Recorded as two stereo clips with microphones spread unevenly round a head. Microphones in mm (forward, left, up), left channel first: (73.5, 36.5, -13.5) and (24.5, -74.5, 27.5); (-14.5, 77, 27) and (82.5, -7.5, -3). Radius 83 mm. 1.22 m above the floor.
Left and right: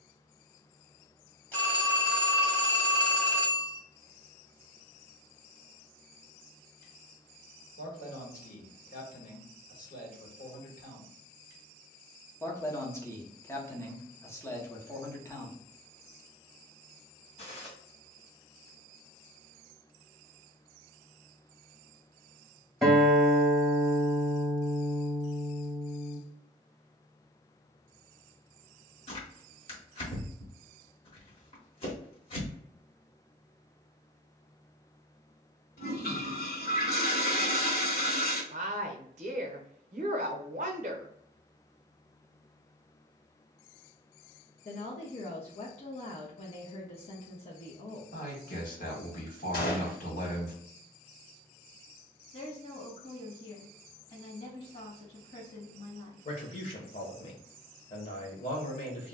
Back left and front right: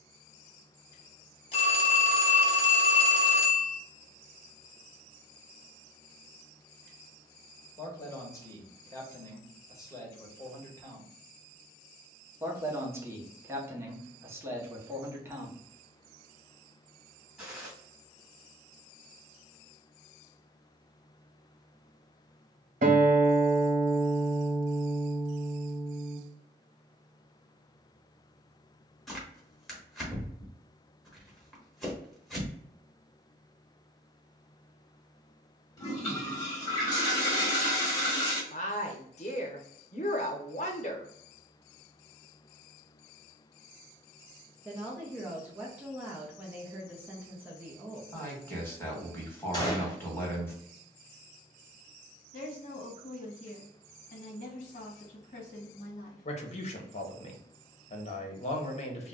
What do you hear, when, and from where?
1.5 s a phone ringing: 155° left, 0.7 m
7.8 s a man speaking: 75° left, 1.5 m
12.4 s a man speaking: 15° left, 1.0 m
17.4 s a gunshot: 40° left, 1.9 m
22.8 s a guitar: 40° right, 1.2 m
29.1 s tearing paper: 85° left, 1.0 m
35.8 s a toilet flushing: 90° left, 1.3 m
38.5 s a woman speaking: 165° right, 0.5 m
44.6 s a woman speaking: 35° left, 0.8 m
48.1 s a man speaking: 65° left, 1.6 m
49.5 s a gunshot: 85° left, 1.4 m
52.3 s a woman speaking: 100° left, 1.1 m
56.2 s a man speaking: 100° left, 1.0 m